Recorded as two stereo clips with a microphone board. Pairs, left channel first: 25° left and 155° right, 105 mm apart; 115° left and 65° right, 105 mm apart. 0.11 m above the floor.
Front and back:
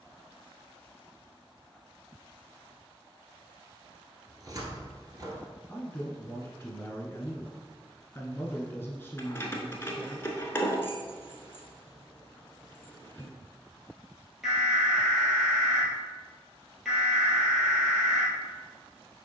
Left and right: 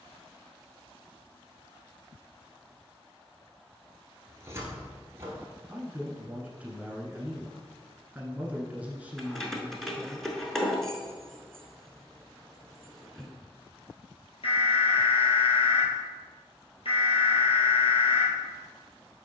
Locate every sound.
4.3 s a cupboard door: 120° right, 1.1 m
5.7 s a man speaking: 10° right, 1.2 m
9.2 s keys jangling: 30° left, 0.8 m
14.4 s an alarm: 115° left, 1.9 m